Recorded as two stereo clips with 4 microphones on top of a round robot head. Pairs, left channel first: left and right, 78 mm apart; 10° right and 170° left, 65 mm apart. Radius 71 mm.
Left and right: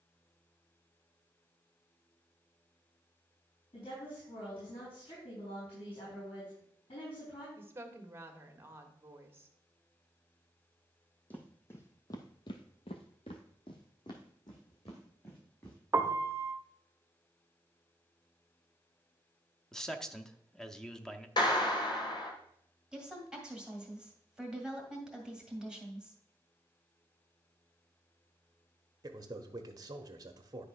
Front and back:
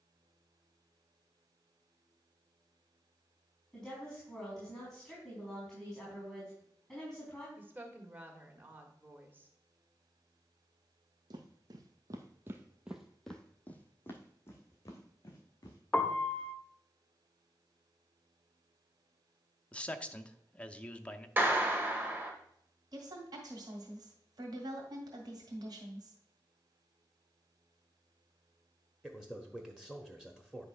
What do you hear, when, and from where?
3.7 s a woman speaking: 70° left, 4.5 m
7.6 s a woman speaking: 140° right, 1.4 m
11.3 s footsteps: 160° left, 1.4 m; by 15.8 s 30° left, 2.5 m
15.9 s a piano: 70° right, 0.7 m
19.7 s a man speaking: 20° left, 0.7 m
21.4 s a clap: 110° left, 2.0 m
22.9 s a woman speaking: 175° right, 2 m
29.0 s a man speaking: 115° right, 1.0 m